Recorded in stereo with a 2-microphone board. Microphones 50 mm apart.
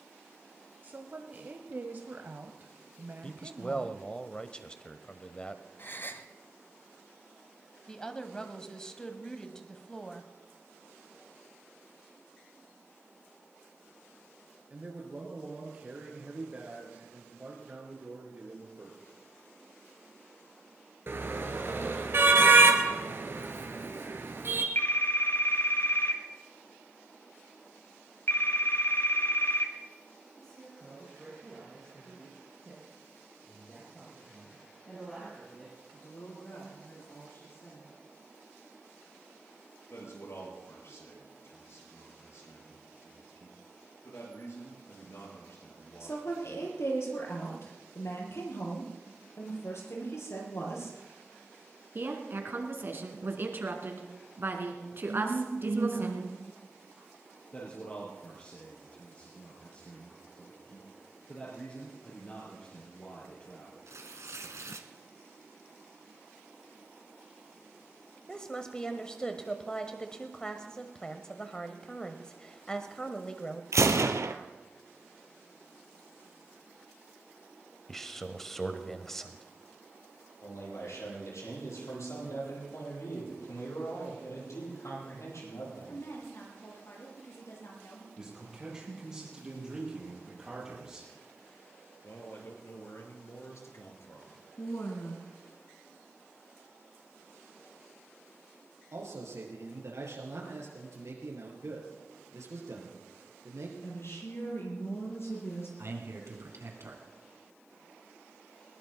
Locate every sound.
0.8 s a woman speaking: 40° right (ahead or behind), 1.2 m
3.2 s a man speaking: 20° left (ahead or behind), 0.9 m
5.8 s a gasp: 50° left (ahead or behind), 0.8 m
7.9 s a woman speaking: 15° left (ahead or behind), 1.4 m
14.7 s a man speaking: 30° right (ahead or behind), 5 m
21.1 s a car horn: 50° right (ahead or behind), 2 m
24.8 s a phone ringing: 55° left (ahead or behind), 1.6 m
30.4 s a man speaking: 5° left (ahead or behind), 6 m
35.9 s a woman speaking: 70° left (ahead or behind), 9.5 m
39.9 s a man speaking: 70° left (ahead or behind), 7 m
46.0 s a woman speaking: 70° left (ahead or behind), 5.5 m
52.0 s a woman speaking: 50° right (ahead or behind), 2.5 m
55.1 s a woman speaking: 70° right (ahead or behind), 5 m
57.5 s a man speaking: 30° left (ahead or behind), 5 m
63.9 s tearing paper: 70° right (ahead or behind), 1.4 m
68.3 s a woman speaking: 15° left (ahead or behind), 1.2 m
73.7 s a gunshot: 80° right, 1.1 m
77.9 s a man speaking: 5° left (ahead or behind), 1.3 m
80.4 s a man speaking: 80° left, 9.5 m
85.9 s a woman speaking: 75° left (ahead or behind), 7 m
88.2 s a man speaking: 10° right (ahead or behind), 8 m
92.0 s a man speaking: 70° left (ahead or behind), 4 m
94.6 s a woman speaking: 60° left (ahead or behind), 2.5 m
98.9 s a man speaking: 80° right, 5 m
103.8 s a woman speaking: 65° left (ahead or behind), 6.5 m
105.8 s a man speaking: 65° right (ahead or behind), 3 m